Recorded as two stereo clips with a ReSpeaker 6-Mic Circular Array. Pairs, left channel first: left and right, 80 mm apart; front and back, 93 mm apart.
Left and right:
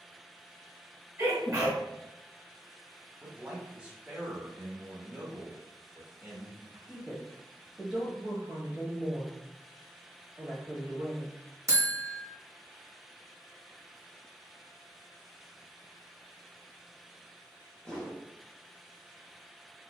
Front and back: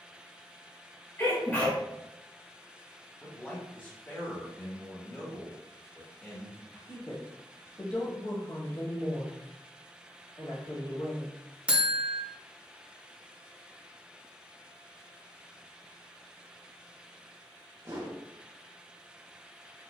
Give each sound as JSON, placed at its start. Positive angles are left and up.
{"t": 1.2, "sound": "a sneeze", "azimuth_deg": -55, "distance_m": 1.1}
{"t": 3.2, "sound": "a man speaking", "azimuth_deg": -40, "distance_m": 0.9}
{"t": 6.9, "sound": "a woman speaking", "azimuth_deg": -20, "distance_m": 1.8}
{"t": 11.7, "sound": "a buzzer", "azimuth_deg": -110, "distance_m": 0.7}
{"t": 17.9, "sound": "a whoosh", "azimuth_deg": 165, "distance_m": 1.0}